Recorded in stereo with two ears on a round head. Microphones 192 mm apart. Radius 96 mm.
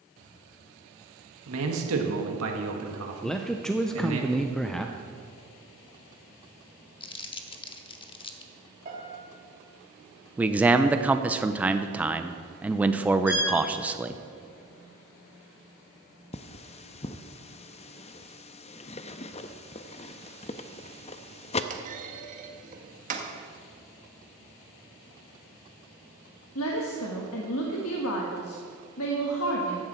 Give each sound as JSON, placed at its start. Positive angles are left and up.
{"t": 1.5, "sound": "a man speaking", "side_deg": -70, "distance_m": 2.0}
{"t": 3.2, "sound": "a man speaking", "side_deg": 0, "distance_m": 0.6}
{"t": 7.0, "sound": "crumpling", "side_deg": 25, "distance_m": 0.9}
{"t": 8.8, "sound": "a piano", "side_deg": -40, "distance_m": 3.0}
{"t": 10.4, "sound": "a man speaking", "side_deg": -5, "distance_m": 0.6}
{"t": 13.3, "sound": "a violin", "side_deg": 80, "distance_m": 4.0}
{"t": 16.3, "sound": "cutlery clinking", "side_deg": 30, "distance_m": 0.5}
{"t": 21.7, "sound": "a clunk", "side_deg": -35, "distance_m": 1.5}
{"t": 26.6, "sound": "a woman speaking", "side_deg": 75, "distance_m": 1.5}